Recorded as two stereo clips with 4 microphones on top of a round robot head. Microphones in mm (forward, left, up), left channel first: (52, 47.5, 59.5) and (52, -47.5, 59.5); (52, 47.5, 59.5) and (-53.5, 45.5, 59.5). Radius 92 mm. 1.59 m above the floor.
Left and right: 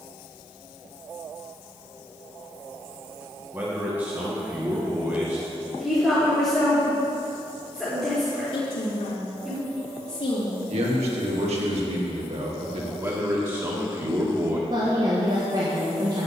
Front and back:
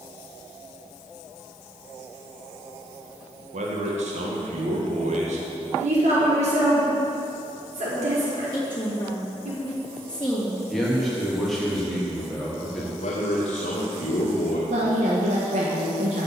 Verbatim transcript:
Whether it's some of your boys. You got yourself so desperate, you know. You seen. You understood what she was meaning about, whether it's some of your boys. Well, you know, you have friends.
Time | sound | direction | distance
3.5 | a man speaking | 165° right | 2.0 m
5.8 | a woman speaking | straight behind | 5 m
8.5 | a woman speaking | 80° left | 3.5 m
10.7 | a man speaking | 85° right | 2.5 m
13.0 | a man speaking | 30° right | 1.8 m
14.7 | a woman speaking | 150° right | 1.5 m